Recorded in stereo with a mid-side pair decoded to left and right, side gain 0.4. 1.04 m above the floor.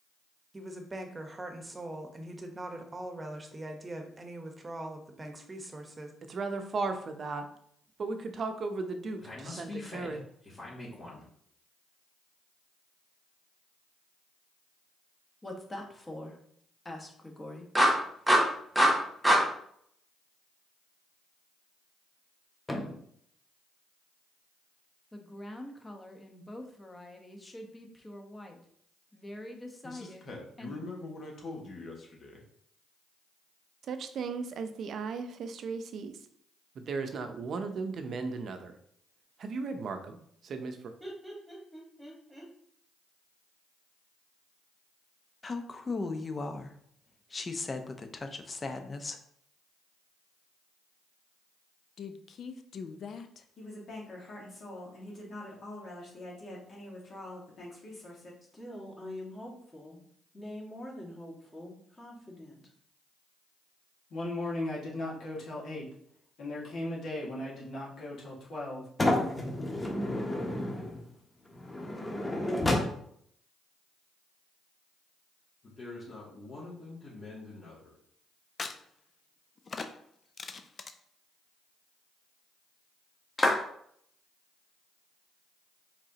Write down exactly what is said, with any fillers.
He was a banker heart and soul, and he did not at all relish the idea of any withdrawal of the bank's resources. It's rather far for that, but we could talk over the Duke I to must send be fed if I make one. What's that for? Asked Grigori. The ground color in both varieties should be pure white. Very decided. Missus Pett, you remember what I told you yesterday? Such things as the eye of history sees. But there is not one of them to mend another. Have you read Markham? Said Miss Ver... How cruel you are, she said with a touch of sadness. Did Keith do that? He was a banker, heart and soul, and he did not at all relish the idea of any withdrawal of the bank's resources. Still, I am hopeful, nay, more than hopeful, confident. One morning I did not go till eight, and there came a day when I did not go till twelve. But there is not one of them to mend another.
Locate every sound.
0.5 s a woman speaking: 25° right, 1.1 m
6.2 s a woman speaking: 50° right, 0.7 m
9.2 s a man speaking: 30° left, 2 m
15.4 s a woman speaking: 20° left, 1.3 m
17.8 s a clap: 15° right, 1.7 m
22.7 s a thud: 10° left, 1.0 m
25.1 s a woman speaking: 15° left, 1.1 m
29.8 s a man speaking: 50° left, 1.5 m
33.8 s a woman speaking: 65° right, 0.5 m
36.8 s a man speaking: 60° right, 0.6 m
41.0 s laughter: 15° right, 1.5 m
45.4 s a woman speaking: 30° left, 0.7 m
52.0 s a woman speaking: 60° left, 0.6 m
53.6 s a woman speaking: 50° left, 1.7 m
58.4 s a woman speaking: 20° left, 2 m
64.1 s a man speaking: 65° left, 1.9 m
69.0 s a sliding door: 20° left, 1.1 m
75.6 s a man speaking: 45° left, 1.8 m
78.6 s a crack: 40° left, 0.5 m
83.4 s a clap: 15° left, 1.3 m